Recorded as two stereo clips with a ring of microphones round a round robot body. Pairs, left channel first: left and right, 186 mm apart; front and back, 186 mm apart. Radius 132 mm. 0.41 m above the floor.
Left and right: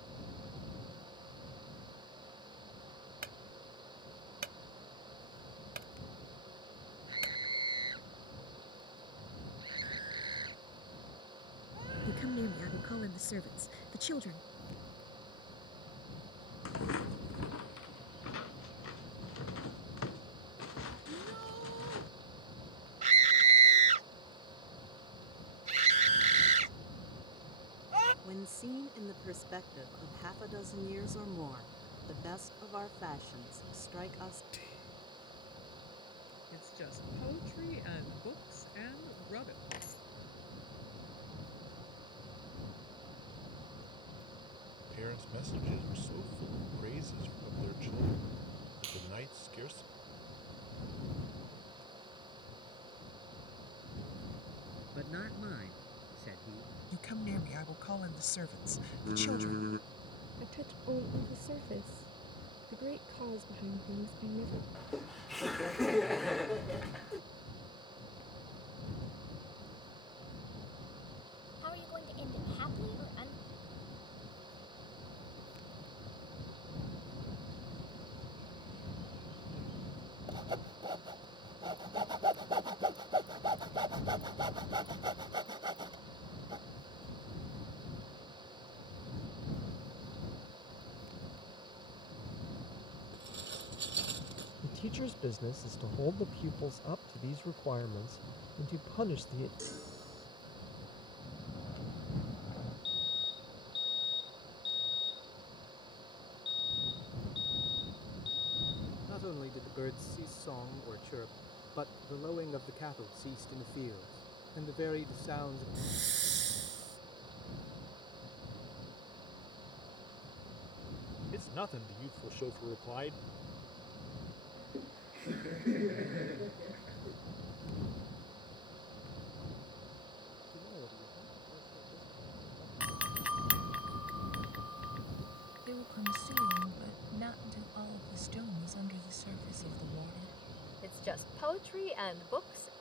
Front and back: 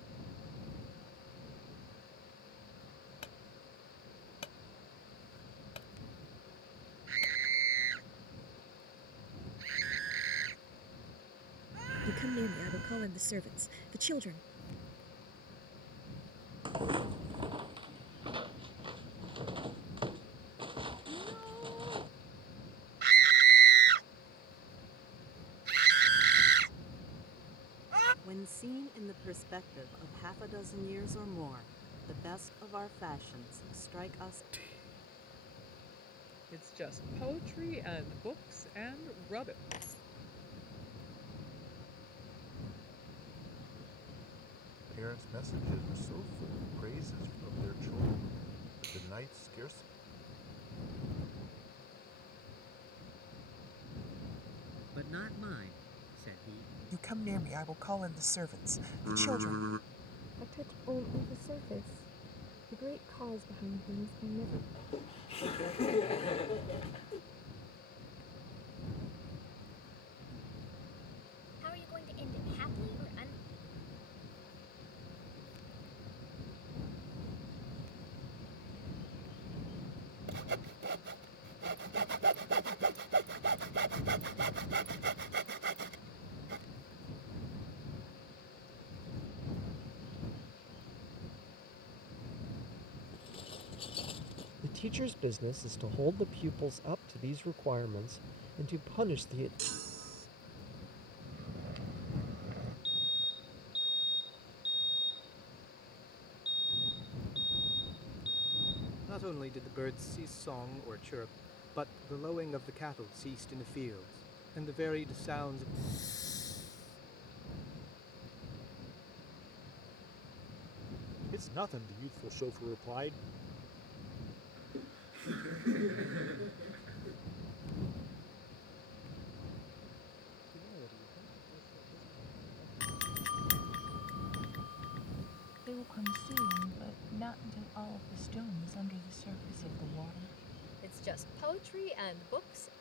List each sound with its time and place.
3.2 s a clunk: 65° right
7.1 s a scream: 165° right
12.1 s a woman speaking: 140° left
16.6 s footsteps: 115° left
21.1 s a shout: 95° right
23.0 s a scream: 145° right
28.2 s a woman speaking: 130° right
34.5 s whispering: 100° left
36.5 s a woman speaking: 95° left
39.7 s a dropped coin: 50° left
44.8 s a man speaking: 110° right
48.8 s a finger snap: 125° right
55.0 s a man speaking: 140° right
56.9 s a woman speaking: 105° left
59.0 s typing on a keyboard: 145° right
60.4 s a woman speaking: 105° right
64.8 s laughter: straight ahead
71.6 s a woman speaking: 30° left
80.3 s sawing: 160° right
93.1 s dishes clattering: 70° right
94.6 s a man speaking: 145° left
99.6 s a chime: 170° right
101.2 s snoring: 165° left
102.8 s a fire alarm: 105° left
109.1 s a man speaking: 85° left
115.8 s a hiss: 75° right
121.3 s a man speaking: 150° left
124.6 s laughter: 150° right
130.5 s a man speaking: 25° left
132.8 s a doorbell: 10° right
135.7 s a woman speaking: 85° right
140.8 s a woman speaking: 10° left